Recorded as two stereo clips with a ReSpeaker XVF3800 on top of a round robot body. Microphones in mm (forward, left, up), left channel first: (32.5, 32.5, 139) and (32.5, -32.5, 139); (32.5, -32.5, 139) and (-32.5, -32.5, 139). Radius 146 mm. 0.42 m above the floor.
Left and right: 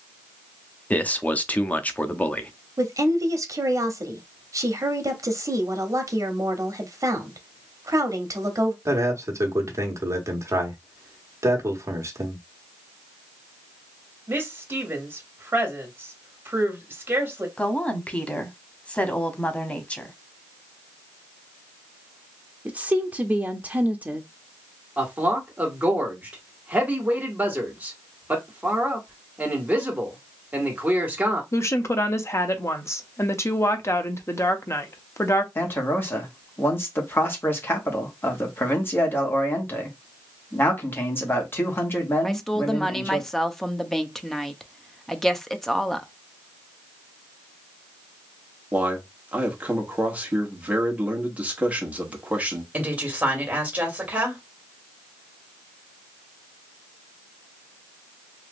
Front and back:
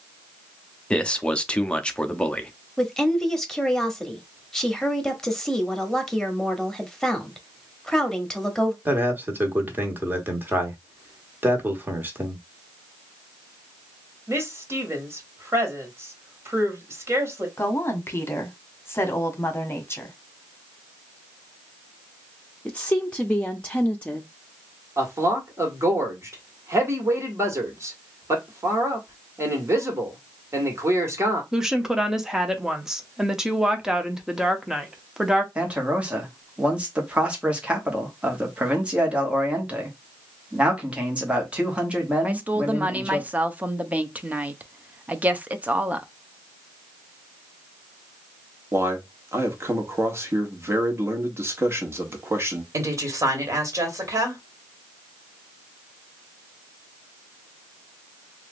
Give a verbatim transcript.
This was too much for the bully. With envious curiosity, she hurried up to see what a luckier mortal had found, crowding to look over. Perhaps it's a good thing to let them try. That will furnish them. Miss Stevens' presence proved scarcely... Go on, Peter, said Old Mother Nature. It seemed to be untenanted. A flock of gorged, heavy-weighted buzzards, but far up and invisible in the clear sky. Lucian put on his hat at once, and the two walked out into the dark night. For dark Santa Rosa, once the prosperous capital of the Provincia del Oriente, now contains about two hundred men. I stole the money myself from the bank tonight. I guess it's all up. Why, I have come across here varied learned discussions of the question. And did you sign it? Asked Jessica.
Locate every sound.
0.9 s a man speaking: 55° left, 0.7 m
2.8 s a woman speaking: 80° right, 1.3 m
8.8 s a man speaking: 125° right, 1.3 m
14.3 s a woman speaking: 145° right, 1.9 m
17.6 s a woman speaking: 30° left, 1.2 m
22.6 s a woman speaking: 50° right, 0.8 m
25.0 s a man speaking: 155° right, 1.9 m
31.5 s a woman speaking: 100° left, 0.9 m
35.5 s a man speaking: 120° left, 1.5 m
42.2 s a woman speaking: 165° left, 0.7 m
48.7 s a man speaking: 150° right, 1.4 m
52.7 s a woman speaking: 155° right, 2 m